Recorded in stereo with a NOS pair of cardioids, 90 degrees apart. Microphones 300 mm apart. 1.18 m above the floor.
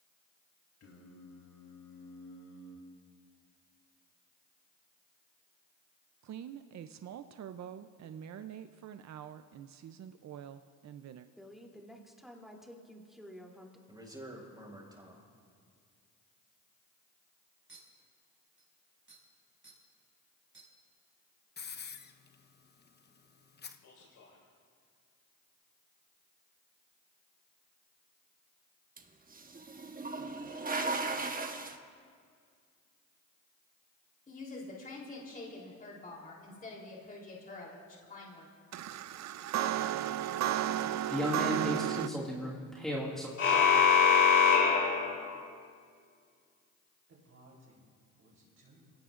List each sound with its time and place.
0.8 s singing: 50° left, 3 m
6.2 s a woman speaking: 60° right, 0.6 m
11.4 s a woman speaking: straight ahead, 3 m
13.9 s a man speaking: 15° right, 5 m
17.7 s a clink: 40° right, 6 m
21.6 s a hiss: 30° left, 1.0 m
23.8 s a man speaking: 65° left, 5 m
29.0 s a toilet flushing: 30° right, 1.1 m
34.3 s a woman speaking: 25° left, 3.5 m
38.7 s a chime: 60° right, 0.5 m
41.1 s a man speaking: straight ahead, 2 m
43.4 s a car horn: 45° left, 4.5 m
47.1 s a woman speaking: 50° right, 3.5 m